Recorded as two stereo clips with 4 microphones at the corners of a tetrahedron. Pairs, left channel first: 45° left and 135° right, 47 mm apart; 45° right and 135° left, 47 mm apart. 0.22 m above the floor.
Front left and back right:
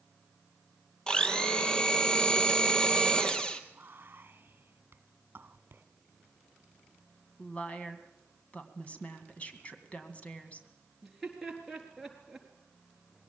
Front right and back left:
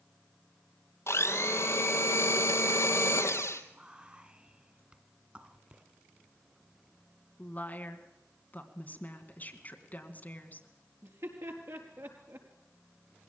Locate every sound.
1.1 s a blender: 25° right, 1.3 m
3.7 s whispering: 160° right, 1.9 m
7.4 s a woman speaking: 5° right, 2.0 m
11.0 s laughter: 140° left, 4 m